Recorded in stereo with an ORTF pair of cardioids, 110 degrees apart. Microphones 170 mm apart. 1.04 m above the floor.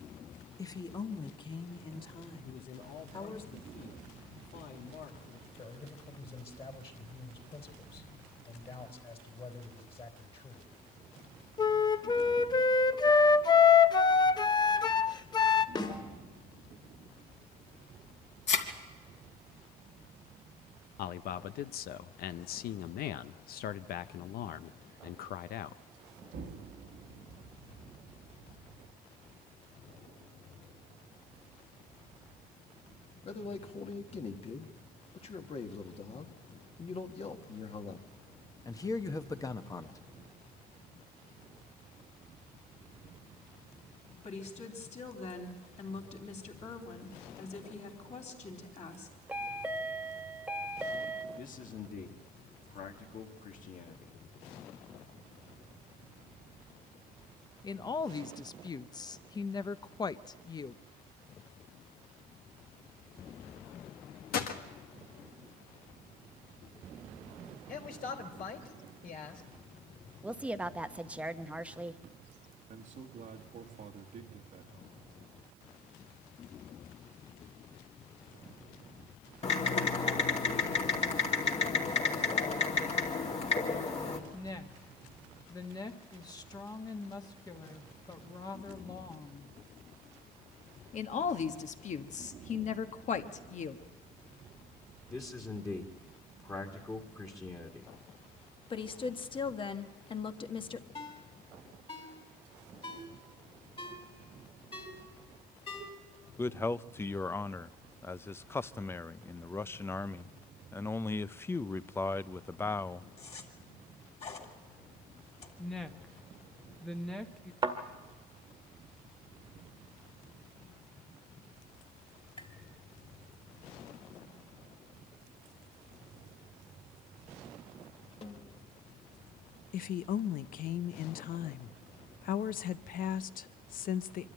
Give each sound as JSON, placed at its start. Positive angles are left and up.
{"t": 0.6, "sound": "a woman speaking", "azimuth_deg": 20, "distance_m": 0.9}
{"t": 2.4, "sound": "a man speaking", "azimuth_deg": 70, "distance_m": 2.0}
{"t": 5.6, "sound": "a man speaking", "azimuth_deg": 35, "distance_m": 3.5}
{"t": 11.6, "sound": "a flute", "azimuth_deg": 25, "distance_m": 0.6}
{"t": 15.8, "sound": "a snare drum", "azimuth_deg": 25, "distance_m": 3.5}
{"t": 18.5, "sound": "a thud", "azimuth_deg": 45, "distance_m": 2.5}
{"t": 21.0, "sound": "a man speaking", "azimuth_deg": 65, "distance_m": 0.6}
{"t": 26.3, "sound": "an explosion", "azimuth_deg": -65, "distance_m": 1.5}
{"t": 33.2, "sound": "a man speaking", "azimuth_deg": 35, "distance_m": 1.7}
{"t": 38.6, "sound": "a man speaking", "azimuth_deg": 20, "distance_m": 1.1}
{"t": 44.2, "sound": "a woman speaking", "azimuth_deg": 45, "distance_m": 3.5}
{"t": 49.3, "sound": "a chime", "azimuth_deg": -5, "distance_m": 1.1}
{"t": 51.4, "sound": "a man speaking", "azimuth_deg": 50, "distance_m": 1.9}
{"t": 57.6, "sound": "a woman speaking", "azimuth_deg": 25, "distance_m": 0.7}
{"t": 64.3, "sound": "a gunshot", "azimuth_deg": 65, "distance_m": 1.7}
{"t": 67.7, "sound": "a man speaking", "azimuth_deg": 55, "distance_m": 3.0}
{"t": 70.2, "sound": "a woman speaking", "azimuth_deg": -10, "distance_m": 1.0}
{"t": 72.7, "sound": "a man speaking", "azimuth_deg": -55, "distance_m": 1.4}
{"t": 79.4, "sound": "typing on a keyboard", "azimuth_deg": 40, "distance_m": 2.5}
{"t": 84.3, "sound": "a woman speaking", "azimuth_deg": 25, "distance_m": 1.6}
{"t": 90.9, "sound": "a woman speaking", "azimuth_deg": 45, "distance_m": 1.3}
{"t": 95.1, "sound": "a man speaking", "azimuth_deg": 20, "distance_m": 2.5}
{"t": 98.7, "sound": "a woman speaking", "azimuth_deg": 30, "distance_m": 1.3}
{"t": 101.0, "sound": "a ringtone", "azimuth_deg": 30, "distance_m": 3.5}
{"t": 106.4, "sound": "a man speaking", "azimuth_deg": 15, "distance_m": 0.5}
{"t": 113.2, "sound": "a zipper", "azimuth_deg": 40, "distance_m": 3.5}
{"t": 115.6, "sound": "a woman speaking", "azimuth_deg": 5, "distance_m": 0.9}
{"t": 117.6, "sound": "a thud", "azimuth_deg": -30, "distance_m": 1.6}
{"t": 122.4, "sound": "tapping", "azimuth_deg": 30, "distance_m": 3.5}
{"t": 128.2, "sound": "a snare drum", "azimuth_deg": 35, "distance_m": 2.0}
{"t": 129.7, "sound": "a woman speaking", "azimuth_deg": 60, "distance_m": 0.7}